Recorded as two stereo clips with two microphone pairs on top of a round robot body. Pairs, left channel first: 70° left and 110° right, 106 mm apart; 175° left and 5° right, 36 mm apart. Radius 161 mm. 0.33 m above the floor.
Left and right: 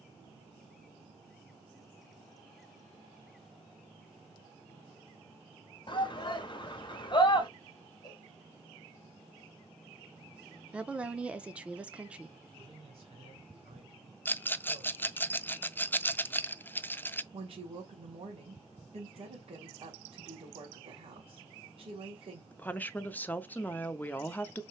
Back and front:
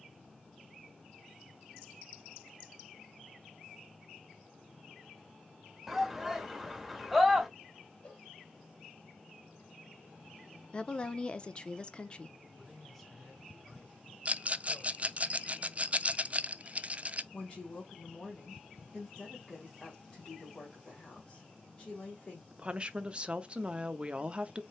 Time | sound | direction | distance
5.9 | a shout | 85° left | 1.4 m
8.0 | a cowbell | 120° left | 1.4 m
10.7 | a woman speaking | straight behind | 0.9 m
12.6 | a man speaking | 105° right | 3.5 m
14.2 | a rattle | 20° left | 0.5 m
17.3 | a woman speaking | 120° right | 2.5 m
22.5 | a woman speaking | 20° left | 0.8 m